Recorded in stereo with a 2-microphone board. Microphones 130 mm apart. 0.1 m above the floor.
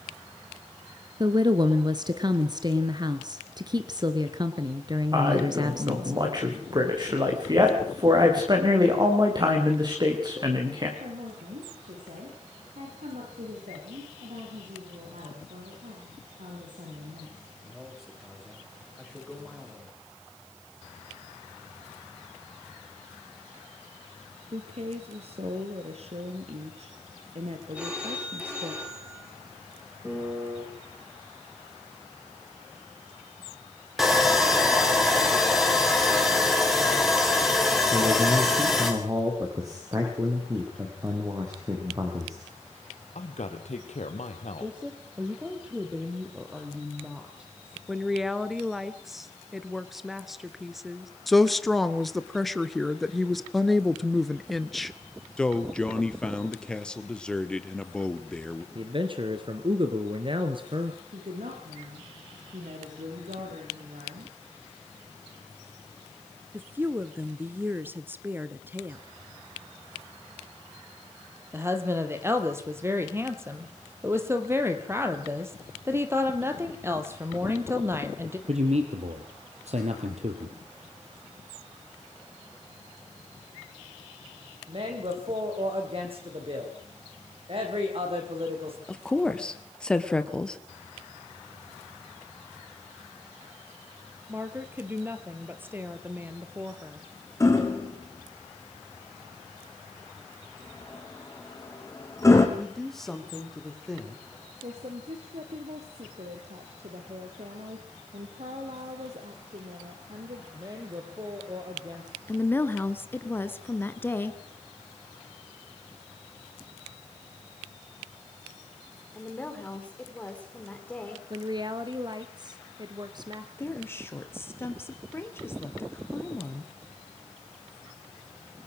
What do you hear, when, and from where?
1.2 s a woman speaking: 35° right (ahead or behind), 1.5 m
5.1 s a man speaking: 35° right (ahead or behind), 7 m
11.0 s a woman speaking: 80° right, 8 m
17.6 s a man speaking: 5° right (ahead or behind), 10 m
24.5 s a woman speaking: 55° right (ahead or behind), 2.5 m
27.7 s a phone ringing: 10° right (ahead or behind), 8.5 m
30.0 s a piano: 10° right (ahead or behind), 7 m
34.0 s sawing: 5° right (ahead or behind), 6 m
37.9 s a man speaking: 25° right (ahead or behind), 5.5 m
43.1 s a man speaking: 65° left (ahead or behind), 3.5 m
44.6 s a woman speaking: 10° right (ahead or behind), 3 m
47.9 s a woman speaking: centre (ahead or behind), 1.2 m
51.3 s a woman speaking: centre (ahead or behind), 1.2 m
55.4 s a man speaking: 5° left (ahead or behind), 1.8 m
58.8 s a man speaking: 40° right (ahead or behind), 1.8 m
61.1 s a woman speaking: 80° right, 7 m
66.5 s a woman speaking: 15° right (ahead or behind), 1.1 m
71.5 s a woman speaking: 20° right (ahead or behind), 3 m
78.5 s a man speaking: 60° right (ahead or behind), 2.5 m
84.7 s a man speaking: 45° right (ahead or behind), 6.5 m
88.9 s a woman speaking: 5° left (ahead or behind), 1.9 m
94.3 s a woman speaking: 15° right (ahead or behind), 2.5 m
97.4 s hammering: 25° left (ahead or behind), 4 m
102.6 s a man speaking: 5° left (ahead or behind), 4.5 m
104.6 s a woman speaking: 60° right (ahead or behind), 3 m
110.5 s a man speaking: 30° right (ahead or behind), 3 m
112.3 s a woman speaking: 15° left (ahead or behind), 1.4 m
119.1 s a woman speaking: 10° left (ahead or behind), 8.5 m
121.3 s a woman speaking: 35° right (ahead or behind), 1.8 m
123.6 s a woman speaking: 20° left (ahead or behind), 3 m